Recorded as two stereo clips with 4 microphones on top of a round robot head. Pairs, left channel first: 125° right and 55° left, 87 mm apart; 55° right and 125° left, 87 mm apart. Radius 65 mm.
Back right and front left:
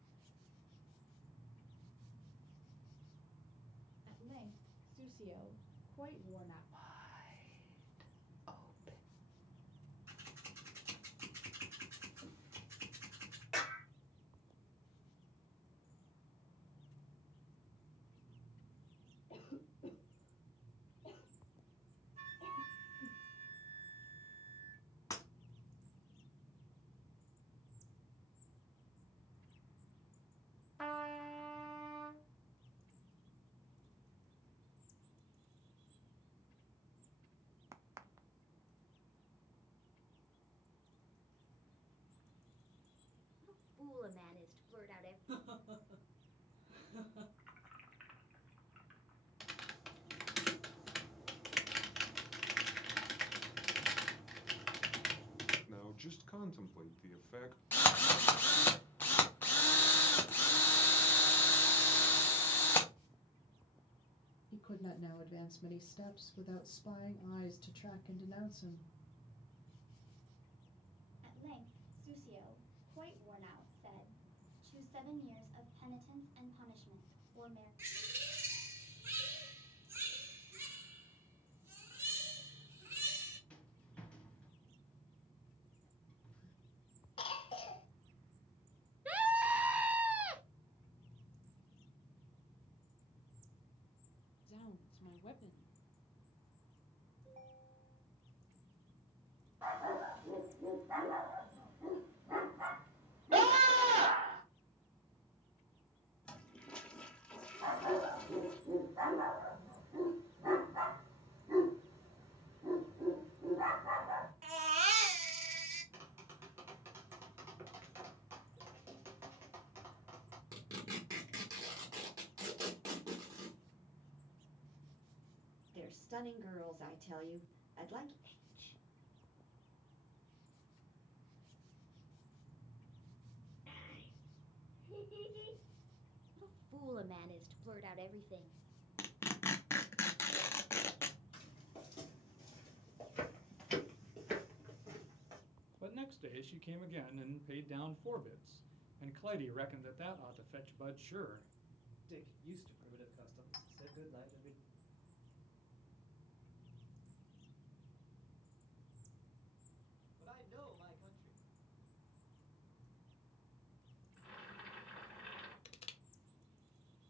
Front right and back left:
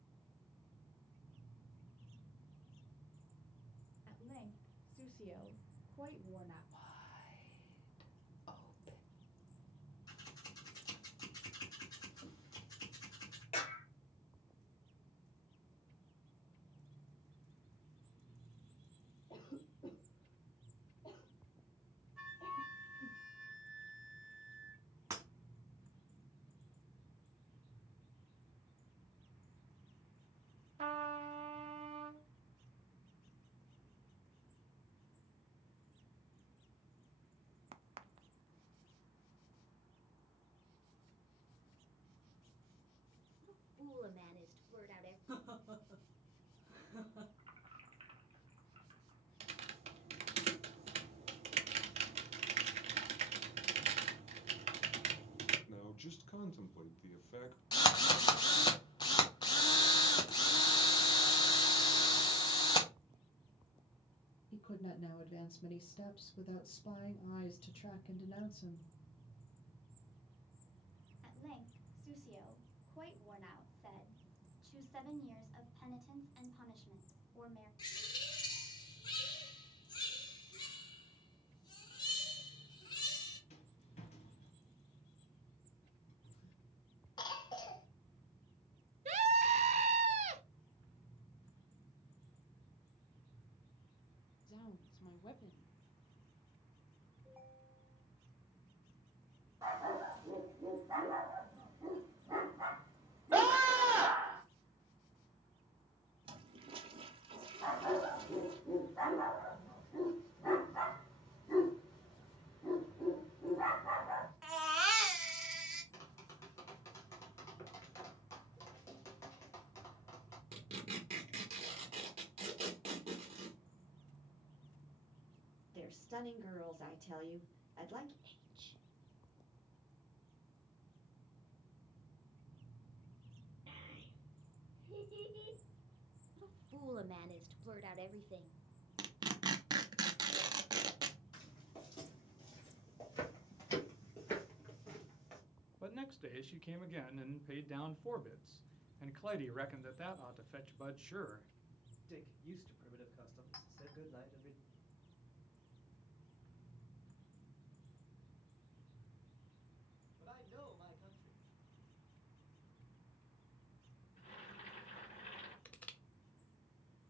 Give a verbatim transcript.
At length, Soussio, quite worn out, wide open. Fool a man is to blurt out everything. Now just contemplate the effect. He could not now advance many steps without spying eyes to track and denounce him. At length, Soussio, quite worn out, said, "Choose seven years of penitence and punishment, or marry." Zounds, my weapon! They're stunning girls, I tell you. I'd like H. What a fool a man is to blurt out everything. But next day she came again and paid down four bits, and Clytie reckoned that that ought to fetch Bud sure. Dick, used to primitive customs, said good night every... But I know my country.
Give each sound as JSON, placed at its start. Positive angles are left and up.
{"t": 4.1, "sound": "a woman speaking", "azimuth_deg": 15, "distance_m": 1.6}
{"t": 6.7, "sound": "whispering", "azimuth_deg": -20, "distance_m": 1.4}
{"t": 10.1, "sound": "scissors", "azimuth_deg": -10, "distance_m": 1.4}
{"t": 13.5, "sound": "a clap", "azimuth_deg": -35, "distance_m": 1.6}
{"t": 19.3, "sound": "a cough", "azimuth_deg": -105, "distance_m": 1.3}
{"t": 22.2, "sound": "a flute", "azimuth_deg": 40, "distance_m": 0.6}
{"t": 25.1, "sound": "breaking glass", "azimuth_deg": 180, "distance_m": 0.8}
{"t": 30.8, "sound": "a trumpet", "azimuth_deg": 145, "distance_m": 0.8}
{"t": 37.7, "sound": "a crack", "azimuth_deg": 115, "distance_m": 0.5}
{"t": 43.4, "sound": "a woman speaking", "azimuth_deg": 140, "distance_m": 1.1}
{"t": 45.3, "sound": "laughter", "azimuth_deg": 60, "distance_m": 0.8}
{"t": 47.4, "sound": "keys jangling", "azimuth_deg": 135, "distance_m": 0.8}
{"t": 49.4, "sound": "typing on a keyboard", "azimuth_deg": 145, "distance_m": 0.6}
{"t": 55.7, "sound": "a man speaking", "azimuth_deg": -45, "distance_m": 1.0}
{"t": 57.7, "sound": "a drill", "azimuth_deg": -65, "distance_m": 0.6}
{"t": 64.5, "sound": "a woman speaking", "azimuth_deg": -85, "distance_m": 0.8}
{"t": 71.2, "sound": "a woman speaking", "azimuth_deg": 40, "distance_m": 2.0}
{"t": 77.8, "sound": "a bird", "azimuth_deg": -10, "distance_m": 0.9}
{"t": 83.5, "sound": "a rattle", "azimuth_deg": -45, "distance_m": 1.1}
{"t": 87.2, "sound": "a cough", "azimuth_deg": -100, "distance_m": 0.9}
{"t": 89.0, "sound": "a scream", "azimuth_deg": 130, "distance_m": 0.6}
{"t": 94.5, "sound": "a woman speaking", "azimuth_deg": -100, "distance_m": 0.9}
{"t": 97.2, "sound": "a ringtone", "azimuth_deg": 45, "distance_m": 2.5}
{"t": 99.6, "sound": "a dog barking", "azimuth_deg": 105, "distance_m": 1.0}
{"t": 103.3, "sound": "a scream", "azimuth_deg": 55, "distance_m": 0.6}
{"t": 106.2, "sound": "a toilet flushing", "azimuth_deg": 155, "distance_m": 0.9}
{"t": 107.6, "sound": "a dog barking", "azimuth_deg": 20, "distance_m": 1.3}
{"t": 114.4, "sound": "a baby crying", "azimuth_deg": 40, "distance_m": 1.0}
{"t": 115.9, "sound": "tapping", "azimuth_deg": -5, "distance_m": 1.0}
{"t": 120.5, "sound": "tearing paper", "azimuth_deg": 110, "distance_m": 1.7}
{"t": 125.7, "sound": "a woman speaking", "azimuth_deg": 70, "distance_m": 1.6}
{"t": 128.2, "sound": "whispering", "azimuth_deg": 165, "distance_m": 0.9}
{"t": 133.7, "sound": "a child speaking", "azimuth_deg": 155, "distance_m": 0.7}
{"t": 136.4, "sound": "a woman speaking", "azimuth_deg": 90, "distance_m": 0.6}
{"t": 139.0, "sound": "tearing paper", "azimuth_deg": 170, "distance_m": 0.6}
{"t": 141.3, "sound": "footsteps", "azimuth_deg": -95, "distance_m": 2.0}
{"t": 145.8, "sound": "a man speaking", "azimuth_deg": 40, "distance_m": 0.8}
{"t": 152.1, "sound": "a man speaking", "azimuth_deg": 40, "distance_m": 1.3}
{"t": 153.5, "sound": "a clink", "azimuth_deg": -120, "distance_m": 1.0}
{"t": 160.2, "sound": "a man speaking", "azimuth_deg": 85, "distance_m": 1.3}
{"t": 164.2, "sound": "boiling", "azimuth_deg": -40, "distance_m": 2.0}
{"t": 165.7, "sound": "crushing", "azimuth_deg": -130, "distance_m": 0.5}